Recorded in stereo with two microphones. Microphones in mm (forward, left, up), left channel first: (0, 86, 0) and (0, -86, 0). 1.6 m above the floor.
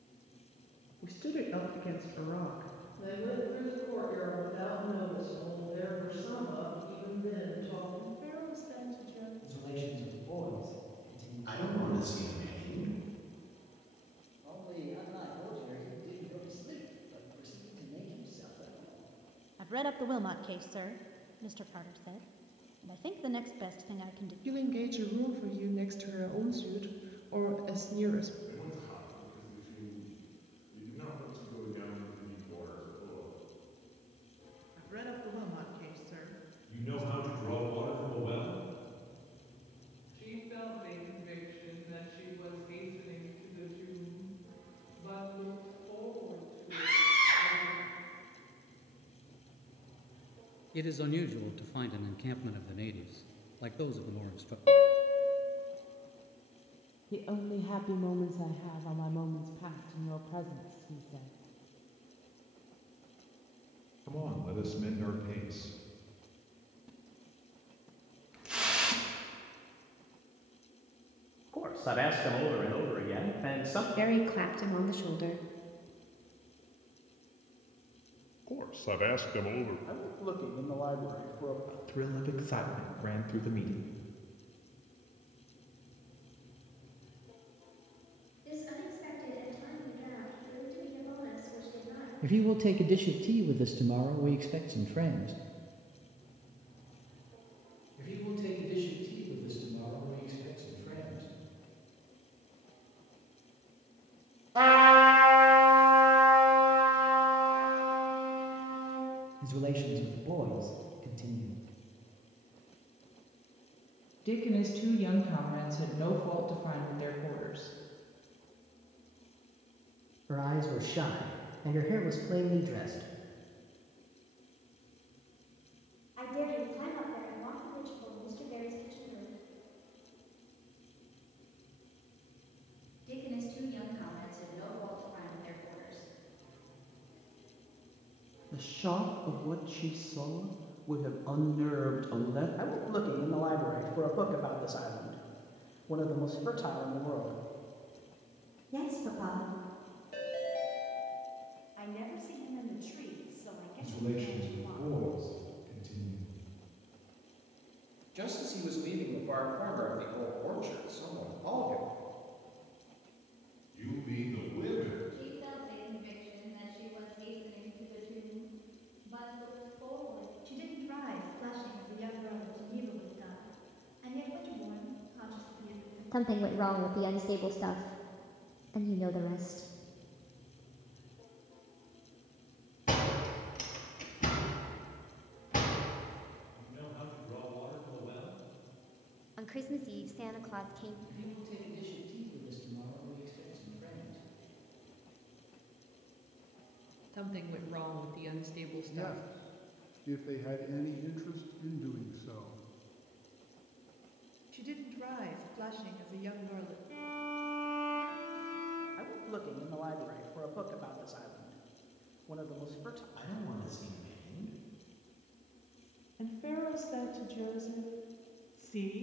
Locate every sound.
1.0 s a woman speaking: 70° left (ahead or behind), 0.9 m
3.0 s a woman speaking: 65° left (ahead or behind), 4 m
8.0 s a woman speaking: 70° right (ahead or behind), 1.7 m
9.4 s a man speaking: 35° left (ahead or behind), 4 m
11.4 s a man speaking: 90° left, 3 m
14.4 s a man speaking: 30° right (ahead or behind), 3 m
19.6 s a woman speaking: 25° right (ahead or behind), 0.5 m
24.4 s a woman speaking: 80° right, 0.9 m
28.4 s a man speaking: 30° left (ahead or behind), 3.5 m
34.8 s a woman speaking: 80° right, 1.8 m
36.7 s a man speaking: 40° left (ahead or behind), 4 m
40.1 s a woman speaking: 75° left (ahead or behind), 5.5 m
46.7 s a scream: 65° right (ahead or behind), 4.5 m
50.7 s a man speaking: 70° left (ahead or behind), 0.5 m
54.7 s a piano: 40° left (ahead or behind), 0.6 m
57.1 s a woman speaking: 35° left (ahead or behind), 0.5 m
64.1 s a man speaking: centre (ahead or behind), 2.5 m
66.9 s a splash: 5° right (ahead or behind), 1.1 m
71.5 s a man speaking: 10° left (ahead or behind), 1.1 m
74.0 s a woman speaking: 60° left (ahead or behind), 1.1 m
78.5 s a man speaking: 50° left (ahead or behind), 0.7 m
79.9 s a man speaking: 30° left (ahead or behind), 1.4 m
81.7 s a man speaking: 50° left (ahead or behind), 1.3 m
88.5 s a woman speaking: 60° left (ahead or behind), 5.5 m
92.2 s a man speaking: 50° right (ahead or behind), 0.5 m
98.0 s a man speaking: 60° left (ahead or behind), 4.5 m
104.5 s a trumpet: 30° right (ahead or behind), 2.5 m
109.4 s a man speaking: 55° right (ahead or behind), 1.2 m
114.2 s a woman speaking: 40° left (ahead or behind), 1.2 m
120.3 s a man speaking: 25° right (ahead or behind), 1.1 m
126.2 s a woman speaking: 35° left (ahead or behind), 3.5 m
133.1 s a woman speaking: 75° left (ahead or behind), 4.5 m
138.5 s a woman speaking: 5° right (ahead or behind), 1.0 m
142.6 s a man speaking: 25° left (ahead or behind), 1.5 m
148.7 s a woman speaking: 10° right (ahead or behind), 2.5 m
150.1 s a ringtone: 60° left (ahead or behind), 3 m
151.8 s a woman speaking: 45° left (ahead or behind), 2.5 m
153.8 s a man speaking: 70° right (ahead or behind), 4.5 m
158.2 s a man speaking: 75° right (ahead or behind), 2.5 m
163.7 s a man speaking: 45° left (ahead or behind), 4 m
165.1 s a woman speaking: 45° right (ahead or behind), 2.5 m
170.4 s a woman speaking: 85° right, 3 m
176.1 s a woman speaking: 20° left (ahead or behind), 0.6 m
182.9 s a door slam: 50° left (ahead or behind), 1.6 m
186.6 s a man speaking: 55° left (ahead or behind), 5 m
189.4 s a woman speaking: centre (ahead or behind), 0.8 m
191.1 s a man speaking: 65° right (ahead or behind), 3.5 m
197.1 s a woman speaking: 60° right (ahead or behind), 1.0 m
198.9 s a man speaking: 20° left (ahead or behind), 1.0 m
204.5 s a woman speaking: 60° right (ahead or behind), 1.1 m
206.9 s a violin: 50° right (ahead or behind), 1.2 m
209.0 s a man speaking: centre (ahead or behind), 1.5 m
213.2 s a man speaking: 40° left (ahead or behind), 1.8 m
216.2 s a woman speaking: 45° left (ahead or behind), 1.4 m